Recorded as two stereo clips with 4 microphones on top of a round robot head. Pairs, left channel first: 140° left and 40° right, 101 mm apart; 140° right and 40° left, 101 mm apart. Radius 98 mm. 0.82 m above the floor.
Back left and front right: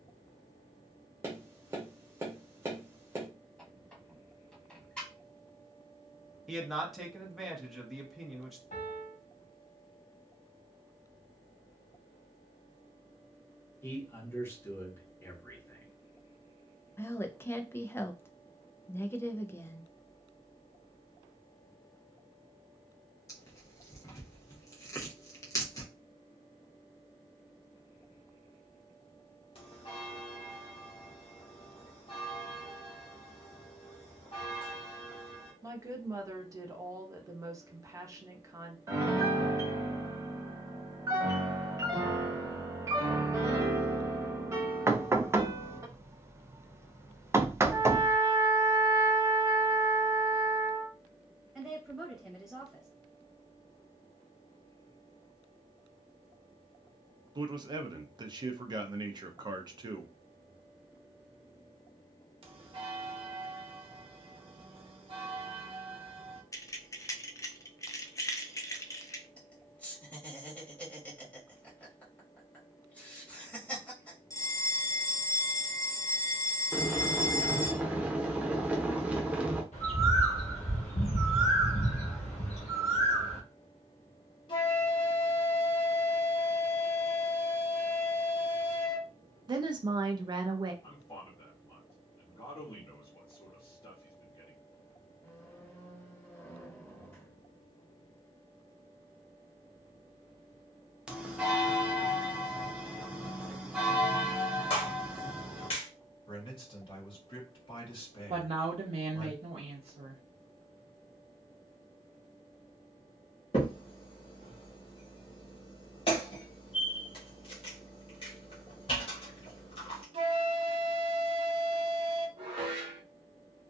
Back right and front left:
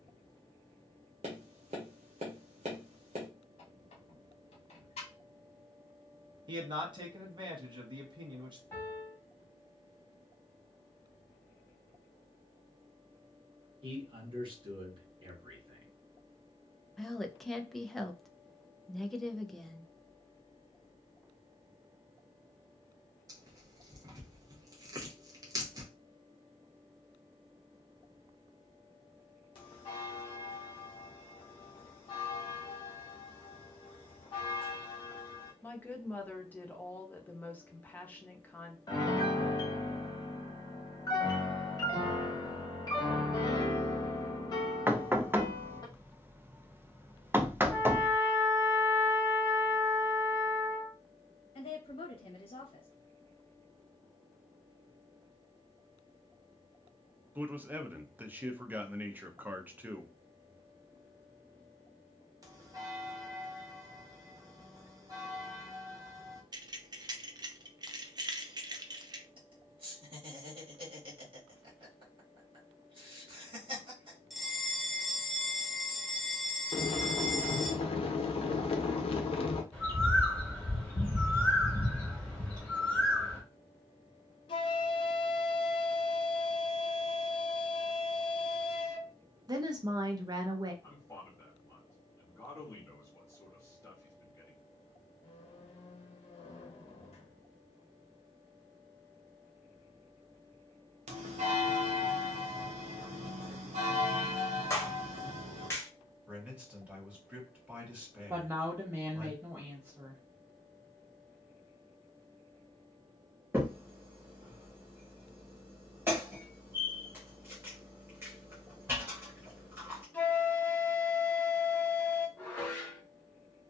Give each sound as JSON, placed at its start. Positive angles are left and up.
{"t": 1.2, "sound": "tapping", "azimuth_deg": 25, "distance_m": 0.7}
{"t": 3.6, "sound": "a squeak", "azimuth_deg": -140, "distance_m": 0.9}
{"t": 6.5, "sound": "a man speaking", "azimuth_deg": 50, "distance_m": 1.0}
{"t": 8.7, "sound": "a piano", "azimuth_deg": 145, "distance_m": 1.2}
{"t": 13.8, "sound": "a man speaking", "azimuth_deg": 75, "distance_m": 1.1}
{"t": 17.0, "sound": "a woman speaking", "azimuth_deg": 135, "distance_m": 0.5}
{"t": 23.3, "sound": "tearing paper", "azimuth_deg": 90, "distance_m": 0.9}
{"t": 29.6, "sound": "a bell", "azimuth_deg": 180, "distance_m": 1.0}
{"t": 35.6, "sound": "a woman speaking", "azimuth_deg": -75, "distance_m": 0.8}
{"t": 38.9, "sound": "a piano", "azimuth_deg": -95, "distance_m": 0.8}
{"t": 44.9, "sound": "knocking", "azimuth_deg": -5, "distance_m": 0.6}
{"t": 47.7, "sound": "a trumpet", "azimuth_deg": -75, "distance_m": 1.3}
{"t": 51.5, "sound": "a woman speaking", "azimuth_deg": -130, "distance_m": 0.9}
{"t": 57.4, "sound": "a man speaking", "azimuth_deg": -25, "distance_m": 0.7}
{"t": 62.4, "sound": "a bell", "azimuth_deg": -15, "distance_m": 0.8}
{"t": 66.5, "sound": "keys jangling", "azimuth_deg": 85, "distance_m": 0.5}
{"t": 69.4, "sound": "laughter", "azimuth_deg": 65, "distance_m": 1.4}
{"t": 74.3, "sound": "a bell", "azimuth_deg": 130, "distance_m": 0.7}
{"t": 76.7, "sound": "boiling", "azimuth_deg": -115, "distance_m": 0.6}
{"t": 79.7, "sound": "a bird", "azimuth_deg": 140, "distance_m": 1.1}
{"t": 84.5, "sound": "a flute", "azimuth_deg": 180, "distance_m": 0.8}
{"t": 89.5, "sound": "a woman speaking", "azimuth_deg": -5, "distance_m": 0.5}
{"t": 90.8, "sound": "a man speaking", "azimuth_deg": 160, "distance_m": 1.1}
{"t": 95.2, "sound": "a squeak", "azimuth_deg": -150, "distance_m": 0.8}
{"t": 101.1, "sound": "a bell", "azimuth_deg": 40, "distance_m": 0.5}
{"t": 104.7, "sound": "a clap", "azimuth_deg": 155, "distance_m": 1.1}
{"t": 106.3, "sound": "a man speaking", "azimuth_deg": 115, "distance_m": 1.6}
{"t": 108.3, "sound": "a woman speaking", "azimuth_deg": -30, "distance_m": 0.7}
{"t": 113.5, "sound": "a crack", "azimuth_deg": 110, "distance_m": 0.8}
{"t": 120.1, "sound": "a flute", "azimuth_deg": -65, "distance_m": 0.5}
{"t": 122.4, "sound": "dishes clattering", "azimuth_deg": -70, "distance_m": 0.8}